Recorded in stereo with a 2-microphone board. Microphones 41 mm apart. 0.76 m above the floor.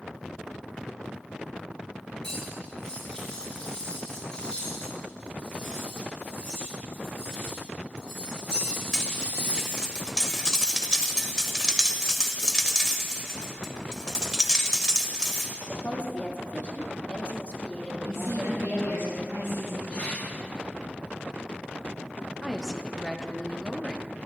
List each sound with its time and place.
2.2 s cutlery clinking: 10° left (ahead or behind), 7.5 m
8.9 s cutlery clinking: 15° left (ahead or behind), 1.6 m
15.6 s a woman speaking: 30° left (ahead or behind), 1.7 m
17.9 s a woman speaking: 80° right, 6 m
19.9 s tearing paper: 25° left (ahead or behind), 4 m
22.4 s a woman speaking: 10° left (ahead or behind), 1.4 m